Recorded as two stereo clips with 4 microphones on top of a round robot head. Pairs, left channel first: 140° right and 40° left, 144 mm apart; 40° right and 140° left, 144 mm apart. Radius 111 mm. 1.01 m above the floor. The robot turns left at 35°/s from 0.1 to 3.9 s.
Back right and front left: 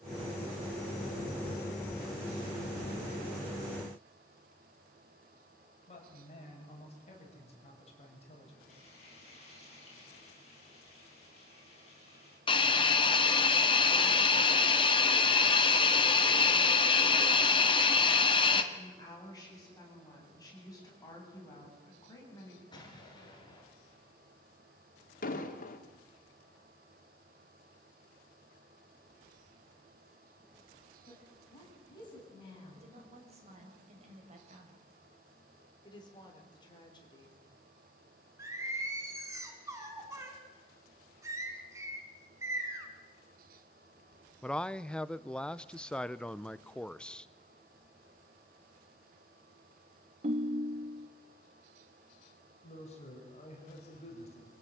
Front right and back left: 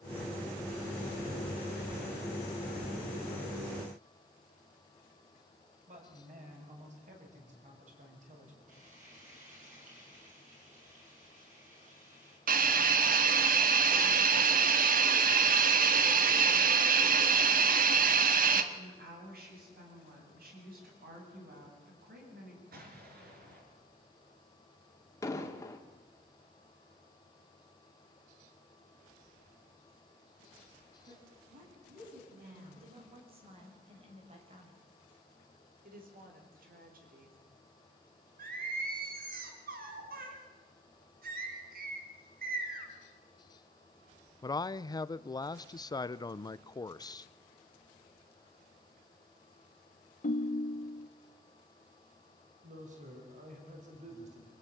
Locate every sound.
5.9 s a man speaking: 175° left, 6.5 m
8.7 s frying: 175° left, 8.5 m
12.5 s a hiss: 165° left, 1.4 m
18.7 s a woman speaking: 155° left, 8 m
22.7 s an explosion: 160° left, 4.5 m
25.2 s an explosion: 115° right, 2 m
31.1 s a woman speaking: 165° left, 9.5 m
32.8 s a woman speaking: 85° left, 5 m
35.8 s a woman speaking: 160° left, 4.5 m
38.4 s singing: 115° left, 3 m
44.4 s a man speaking: 60° right, 0.8 m
50.2 s a ringtone: 5° right, 0.9 m
52.6 s a man speaking: 175° left, 4.5 m